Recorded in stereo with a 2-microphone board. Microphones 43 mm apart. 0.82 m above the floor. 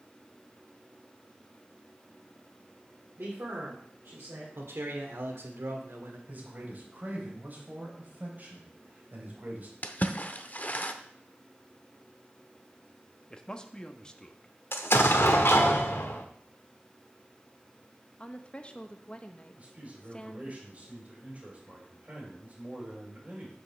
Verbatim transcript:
Be firm, she said. Pulcheria Alexandrovna went up. His greatest craving was for affection, and his greatest... It must be understood. On the threshold of wedding night, this piece of information seemed to interest my companions more than any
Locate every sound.
3.2 s a man speaking: 60° right (ahead or behind), 3 m
4.5 s a man speaking: 75° right (ahead or behind), 2 m
6.3 s a man speaking: 40° right (ahead or behind), 3.5 m
9.8 s a splash: 40° left (ahead or behind), 0.7 m
13.3 s a man speaking: 20° left (ahead or behind), 0.9 m
14.7 s an explosion: 65° left (ahead or behind), 1.0 m
18.2 s a woman speaking: 25° left (ahead or behind), 0.8 m
19.6 s a man speaking: 35° right (ahead or behind), 4 m